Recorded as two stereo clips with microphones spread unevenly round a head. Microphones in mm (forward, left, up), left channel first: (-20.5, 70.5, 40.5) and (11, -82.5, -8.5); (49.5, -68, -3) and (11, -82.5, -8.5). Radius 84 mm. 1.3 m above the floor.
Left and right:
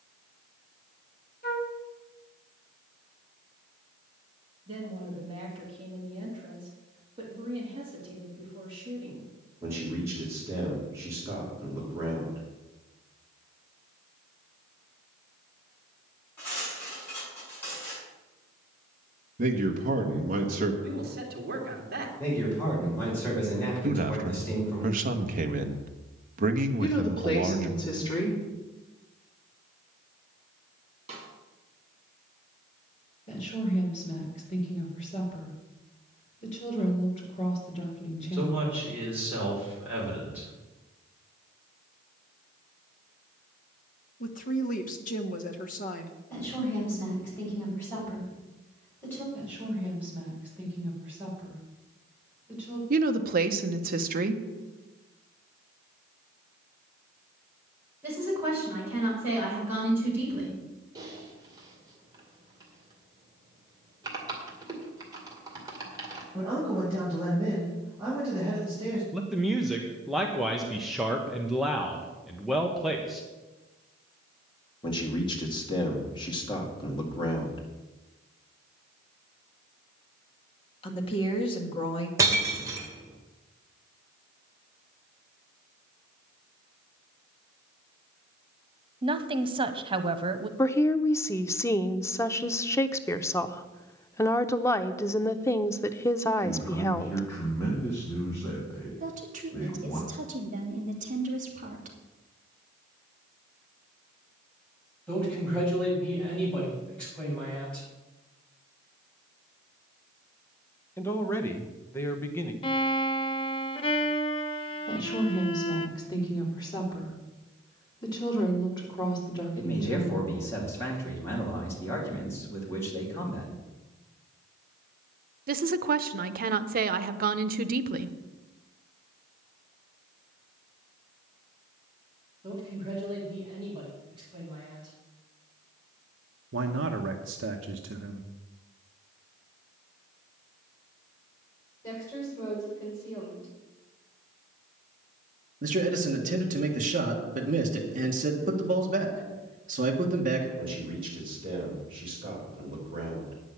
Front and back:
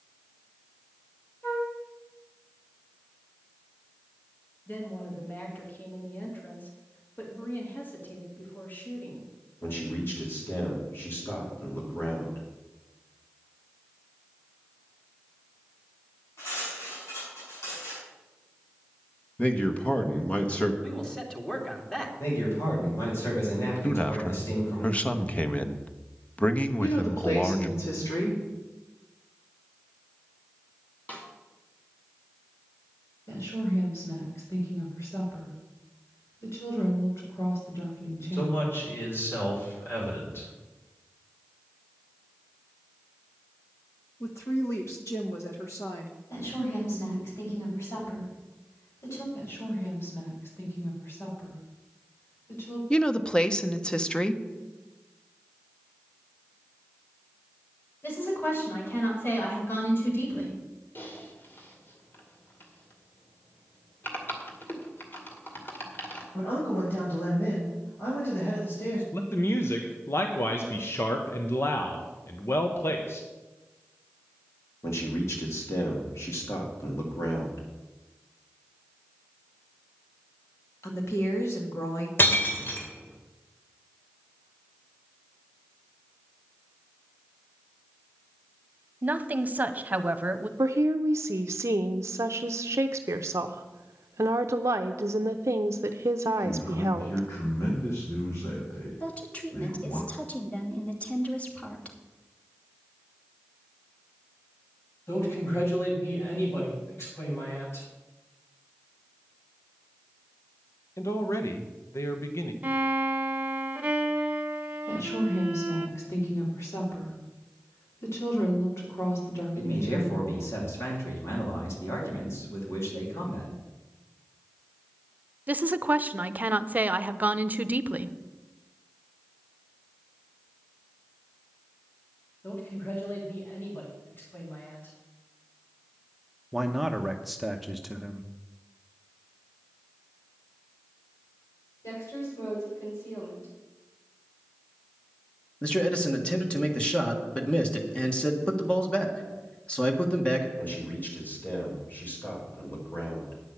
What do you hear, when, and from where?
1.4 s a flute: 75° left, 1.8 m
4.7 s a woman speaking: 20° right, 3 m
9.6 s a man speaking: 5° right, 3.5 m
16.4 s cutlery clinking: 25° left, 7 m
19.4 s a man speaking: 35° right, 1.2 m
20.8 s a man speaking: 50° right, 2.5 m
22.2 s a man speaking: 25° left, 5.5 m
23.8 s a man speaking: 35° right, 1.1 m
26.8 s a woman speaking: 35° left, 3 m
31.1 s a snare drum: 30° right, 3 m
33.3 s a woman speaking: 45° left, 4 m
38.3 s a man speaking: straight ahead, 5 m
44.2 s a woman speaking: 55° left, 1.4 m
46.3 s a woman speaking: 25° left, 6.5 m
49.3 s a woman speaking: 5° left, 4.5 m
52.9 s a woman speaking: 50° right, 1.1 m
58.0 s a woman speaking: straight ahead, 6 m
61.0 s typing on a keyboard: 5° right, 2 m
66.3 s a man speaking: straight ahead, 6 m
69.1 s a man speaking: 5° left, 1.0 m
74.8 s a man speaking: 40° left, 2 m
80.8 s a woman speaking: 45° left, 1.7 m
82.2 s breaking glass: straight ahead, 2 m
89.0 s a woman speaking: 120° right, 0.9 m
90.6 s a woman speaking: 170° left, 0.6 m
96.4 s a man speaking: 25° left, 2.5 m
99.0 s a woman speaking: 35° right, 2.5 m
105.1 s a man speaking: 20° left, 6.5 m
111.0 s a man speaking: 25° left, 1.0 m
112.6 s a violin: 130° left, 0.6 m
114.9 s a woman speaking: 35° left, 3 m
119.6 s a man speaking: 25° left, 3 m
125.5 s a woman speaking: 110° right, 0.7 m
132.4 s a man speaking: 15° right, 3 m
136.5 s a man speaking: 70° right, 0.9 m
141.8 s a woman speaking: 25° left, 7 m
145.6 s a man speaking: 45° right, 1.5 m
150.6 s a man speaking: 20° right, 4.5 m